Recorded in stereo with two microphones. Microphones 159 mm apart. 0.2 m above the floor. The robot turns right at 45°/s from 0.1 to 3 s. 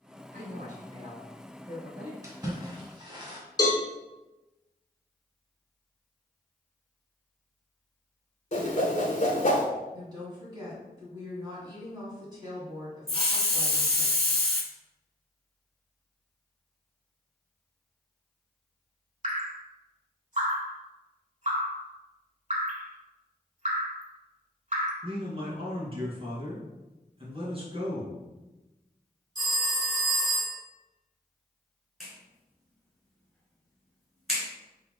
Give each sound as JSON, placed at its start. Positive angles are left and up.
{"t": 0.3, "sound": "a man speaking", "azimuth_deg": -105, "distance_m": 1.2}
{"t": 2.2, "sound": "a splash", "side_deg": -20, "distance_m": 1.2}
{"t": 3.6, "sound": "a cowbell", "side_deg": 25, "distance_m": 1.2}
{"t": 8.5, "sound": "a whoosh", "side_deg": 50, "distance_m": 0.8}
{"t": 9.9, "sound": "a woman speaking", "side_deg": -25, "distance_m": 1.7}
{"t": 13.1, "sound": "a hiss", "side_deg": 40, "distance_m": 0.5}
{"t": 19.2, "sound": "dripping", "side_deg": -50, "distance_m": 1.0}
{"t": 25.0, "sound": "a man speaking", "side_deg": -35, "distance_m": 1.9}
{"t": 29.4, "sound": "a phone ringing", "side_deg": -60, "distance_m": 1.5}
{"t": 32.0, "sound": "a clap", "side_deg": 0, "distance_m": 1.9}